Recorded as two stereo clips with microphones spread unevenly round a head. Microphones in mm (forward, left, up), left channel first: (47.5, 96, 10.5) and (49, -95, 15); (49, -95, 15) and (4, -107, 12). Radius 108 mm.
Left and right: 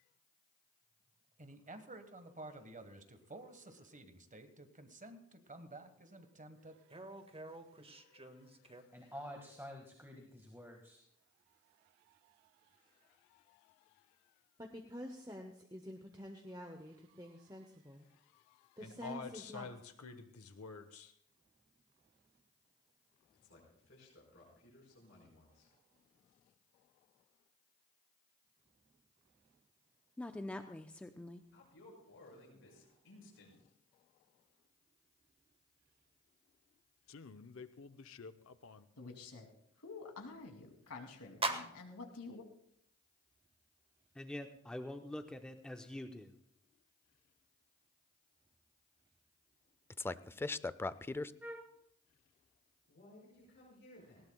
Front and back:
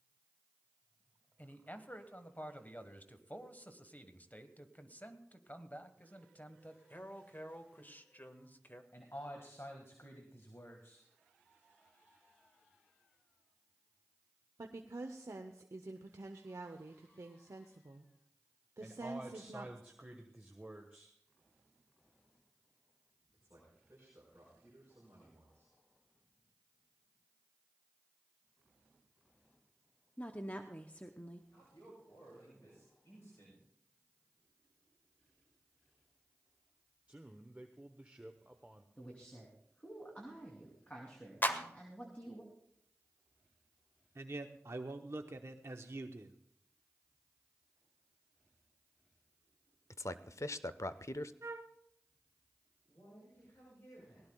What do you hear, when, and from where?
1.4 s a man speaking: 40° right, 1.5 m
6.9 s a man speaking: 30° right, 1.7 m
8.9 s a man speaking: 10° right, 1.9 m
14.6 s a woman speaking: 165° right, 0.8 m
18.8 s a man speaking: 115° left, 1.2 m
23.3 s a man speaking: 135° left, 5 m
30.2 s a woman speaking: 10° left, 0.6 m
31.5 s a man speaking: 75° left, 7 m
37.1 s a man speaking: 115° left, 0.7 m
39.0 s a man speaking: 95° left, 3 m
41.4 s a clap: 30° right, 1.5 m
44.1 s a man speaking: 175° left, 0.8 m
49.9 s a man speaking: 10° left, 0.5 m
51.4 s a flute: 170° right, 0.7 m
52.9 s a man speaking: 65° left, 5 m